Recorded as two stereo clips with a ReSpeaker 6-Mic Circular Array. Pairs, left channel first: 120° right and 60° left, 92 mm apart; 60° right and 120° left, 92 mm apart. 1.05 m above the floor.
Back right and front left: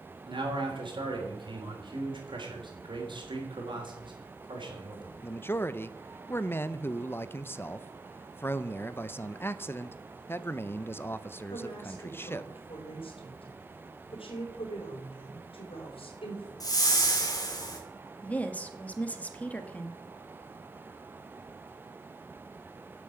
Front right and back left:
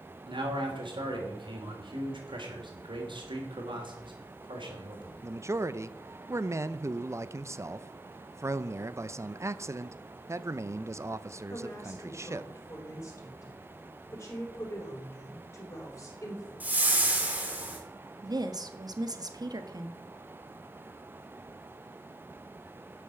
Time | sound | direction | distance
0.3 | a man speaking | 90° left | 3.5 m
5.2 | a man speaking | 175° left | 0.6 m
11.5 | a woman speaking | 120° right | 4 m
16.6 | a whoosh | 165° right | 2.5 m
18.2 | a woman speaking | 165° left | 1.3 m